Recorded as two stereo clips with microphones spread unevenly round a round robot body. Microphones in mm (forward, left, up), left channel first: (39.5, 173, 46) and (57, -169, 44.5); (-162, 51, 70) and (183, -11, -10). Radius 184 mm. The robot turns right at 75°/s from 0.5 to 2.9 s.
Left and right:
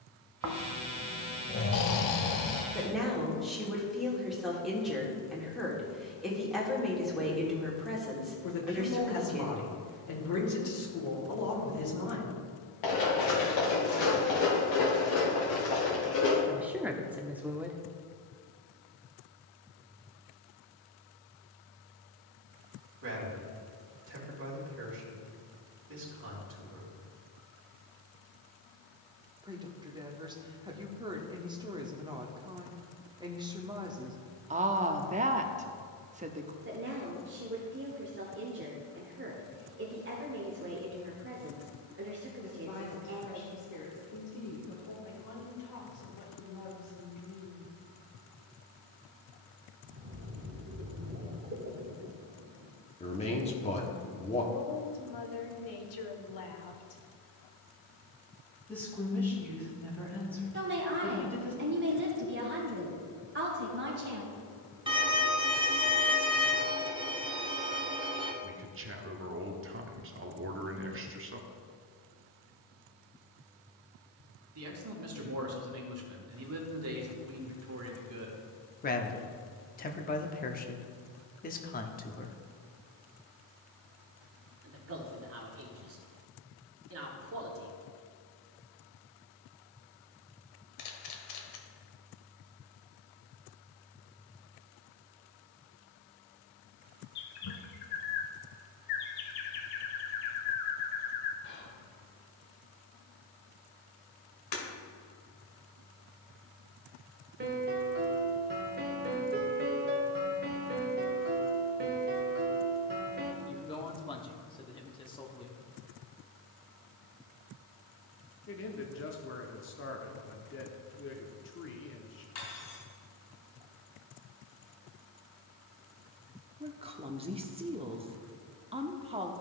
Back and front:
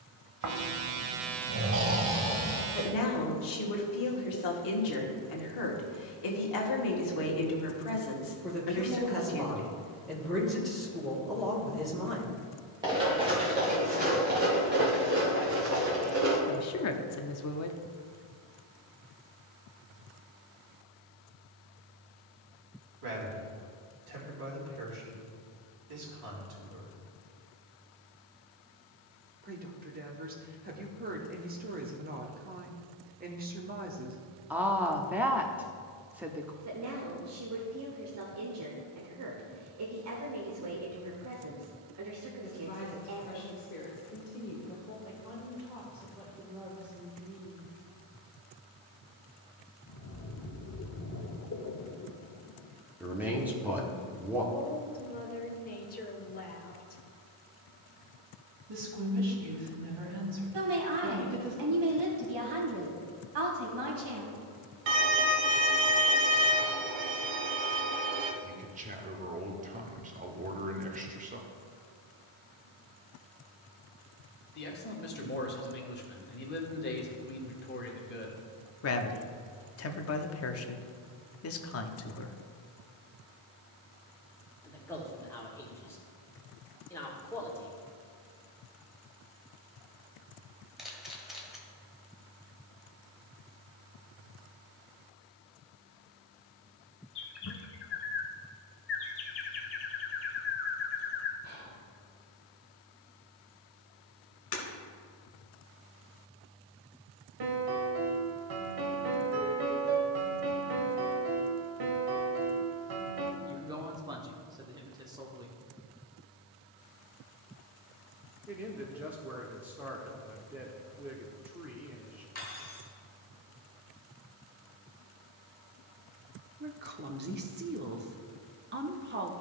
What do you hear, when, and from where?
0.4 s snoring: 50° right, 1.1 m; by 2.6 s 110° left, 1.1 m
2.8 s a woman speaking: 175° left, 1.7 m; by 9.4 s 175° right, 1.7 m
8.4 s a man speaking: 70° left, 2.5 m
12.8 s running footsteps: 70° left, 3.5 m; by 16.4 s 40° left, 3.5 m
16.5 s a man speaking: 170° right, 0.7 m
23.0 s a man speaking: 35° right, 3.5 m
29.4 s a woman speaking: 20° right, 1.2 m
34.5 s a woman speaking: 55° right, 0.7 m
36.6 s a woman speaking: 35° right, 1.2 m
42.4 s a woman speaking: 100° left, 1.7 m
45.0 s a woman speaking: 70° left, 2.5 m
49.9 s a splash: 135° right, 0.8 m
53.0 s a man speaking: 40° left, 1.4 m
54.5 s a woman speaking: 100° left, 1.5 m
58.7 s a woman speaking: 10° left, 3.5 m
60.5 s a woman speaking: 30° right, 2.5 m
64.9 s a violin: 10° right, 1.1 m
68.4 s a man speaking: 55° right, 1.0 m
74.5 s a man speaking: 125° right, 1.4 m
78.8 s a man speaking: 135° left, 0.8 m
84.6 s a man speaking: 95° right, 1.5 m
90.8 s a camera shutter: 75° left, 1.3 m
97.2 s a bird: 125° left, 1.1 m
101.4 s whispering: 40° left, 2 m
104.5 s breaking glass: 110° left, 2 m
107.4 s a piano: 25° right, 1.3 m
113.4 s a man speaking: 30° left, 1.2 m
118.5 s a man speaking: 60° left, 1.0 m
122.3 s cutlery clinking: 100° left, 2.5 m
126.6 s a woman speaking: 20° right, 0.9 m